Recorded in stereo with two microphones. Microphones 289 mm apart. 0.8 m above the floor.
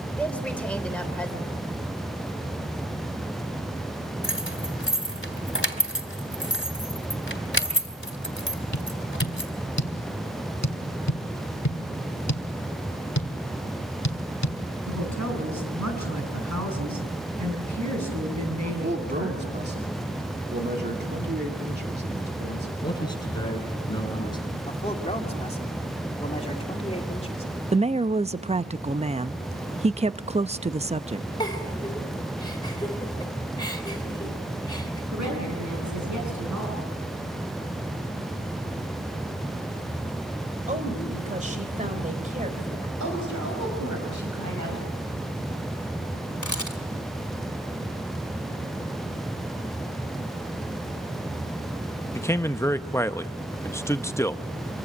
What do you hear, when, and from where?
0.2 s a woman speaking: 5° left (ahead or behind), 3 m
4.2 s keys jangling: 40° left (ahead or behind), 2.5 m
8.7 s tapping: 65° left (ahead or behind), 1.7 m
14.9 s a woman speaking: 75° right (ahead or behind), 6 m
18.6 s a man speaking: 35° right (ahead or behind), 2.5 m
22.8 s a man speaking: 15° left (ahead or behind), 7 m
24.7 s a man speaking: 20° left (ahead or behind), 2.5 m
27.7 s a woman speaking: 20° right (ahead or behind), 0.5 m
31.4 s a giggle: 15° left (ahead or behind), 3 m
35.1 s a woman speaking: 85° right, 6.5 m
40.7 s a woman speaking: 25° right (ahead or behind), 3.5 m
43.0 s a woman speaking: 80° right, 5.5 m
46.4 s a camera shutter: 85° left, 2 m
52.1 s a man speaking: 10° left (ahead or behind), 0.7 m